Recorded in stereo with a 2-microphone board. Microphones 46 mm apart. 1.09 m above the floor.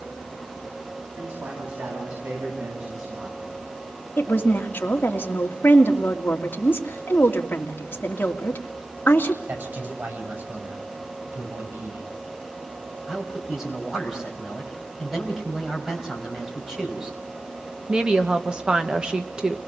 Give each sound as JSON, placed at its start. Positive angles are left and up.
{"t": 1.2, "sound": "a man speaking", "side_deg": -65, "distance_m": 10.0}
{"t": 4.2, "sound": "a woman speaking", "side_deg": 45, "distance_m": 2.0}
{"t": 9.5, "sound": "a man speaking", "side_deg": -50, "distance_m": 8.5}
{"t": 13.1, "sound": "a man speaking", "side_deg": -15, "distance_m": 5.0}
{"t": 17.9, "sound": "a woman speaking", "side_deg": -20, "distance_m": 1.2}